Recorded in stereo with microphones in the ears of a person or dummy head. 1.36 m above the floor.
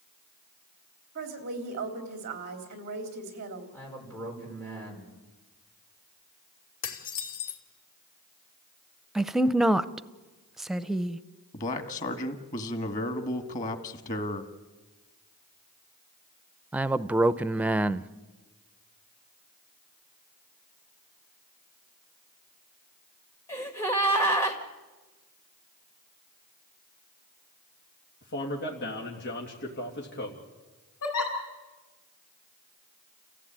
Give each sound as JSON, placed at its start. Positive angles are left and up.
{"t": 1.1, "sound": "a woman speaking", "side_deg": -45, "distance_m": 3.5}
{"t": 3.7, "sound": "a man speaking", "side_deg": 5, "distance_m": 5.5}
{"t": 6.8, "sound": "dishes clattering", "side_deg": 70, "distance_m": 2.5}
{"t": 9.2, "sound": "a woman speaking", "side_deg": 0, "distance_m": 0.6}
{"t": 11.5, "sound": "a man speaking", "side_deg": 40, "distance_m": 1.8}
{"t": 16.7, "sound": "a man speaking", "side_deg": -10, "distance_m": 0.5}
{"t": 23.5, "sound": "a gasp", "side_deg": 15, "distance_m": 1.9}
{"t": 28.2, "sound": "a man speaking", "side_deg": 55, "distance_m": 3.0}
{"t": 31.0, "sound": "a giggle", "side_deg": 65, "distance_m": 6.5}